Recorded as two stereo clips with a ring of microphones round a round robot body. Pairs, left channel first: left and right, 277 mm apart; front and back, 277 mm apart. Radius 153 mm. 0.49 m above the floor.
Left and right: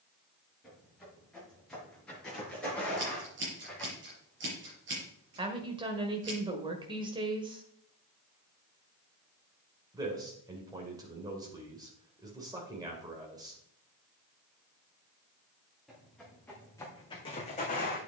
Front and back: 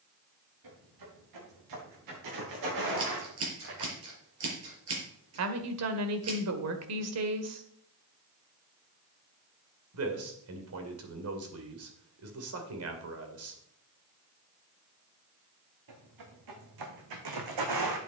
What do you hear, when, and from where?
0.6 s footsteps: straight behind, 5.5 m; by 3.9 s 175° left, 7 m
3.0 s scissors: 145° right, 5.5 m
5.4 s a woman speaking: 165° right, 1.6 m
9.9 s a man speaking: 165° right, 2.5 m
15.9 s footsteps: straight behind, 3 m; by 18.0 s 150° left, 2 m